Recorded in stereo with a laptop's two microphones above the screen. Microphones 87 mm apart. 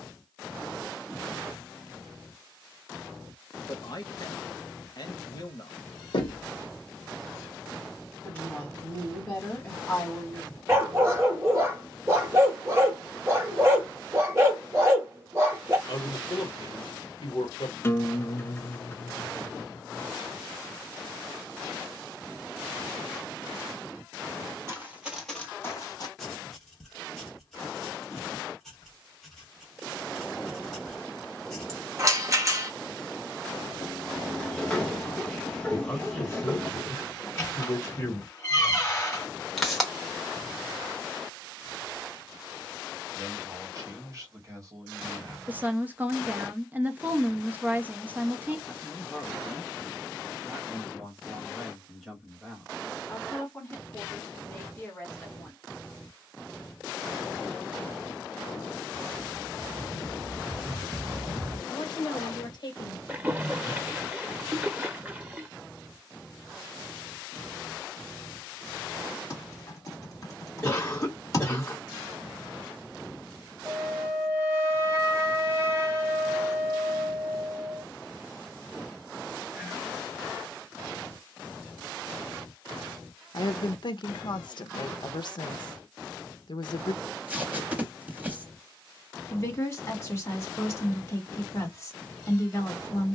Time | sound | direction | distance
3.7 | a man speaking | 50° left (ahead or behind) | 0.8 m
6.1 | knocking | 85° left | 0.8 m
8.2 | a woman speaking | 15° left (ahead or behind) | 1.5 m
10.7 | a dog barking | 35° right (ahead or behind) | 0.9 m
15.9 | a man speaking | 60° left (ahead or behind) | 1.0 m
17.8 | a guitar | 25° left (ahead or behind) | 0.6 m
24.7 | running footsteps | 30° right (ahead or behind) | 1.2 m
26.2 | writing | 5° left (ahead or behind) | 1.0 m
32.0 | a rattle | 35° right (ahead or behind) | 0.6 m
33.8 | a sliding door | 5° left (ahead or behind) | 0.6 m
35.7 | a man speaking | 30° left (ahead or behind) | 1.5 m
37.2 | a squeak | 25° left (ahead or behind) | 1.5 m
39.6 | a pop | centre (ahead or behind) | 0.8 m
43.1 | a man speaking | 40° right (ahead or behind) | 1.2 m
45.5 | a woman speaking | 20° right (ahead or behind) | 0.5 m
48.7 | a man speaking | 5° right (ahead or behind) | 1.3 m
53.1 | a woman speaking | 15° left (ahead or behind) | 1.5 m
58.9 | a rattle | 50° right (ahead or behind) | 0.9 m
61.7 | a woman speaking | 55° left (ahead or behind) | 1.2 m
63.1 | a splash | 20° right (ahead or behind) | 0.7 m
69.3 | typing on a keyboard | 35° left (ahead or behind) | 1.4 m
70.6 | a cough | 30° left (ahead or behind) | 1.3 m
73.7 | a flute | 30° right (ahead or behind) | 0.6 m
79.5 | whispering | 10° right (ahead or behind) | 1.4 m
83.3 | a woman speaking | 60° left (ahead or behind) | 0.5 m
87.0 | tape being pulled | 15° right (ahead or behind) | 0.8 m
89.3 | a woman speaking | 25° left (ahead or behind) | 1.5 m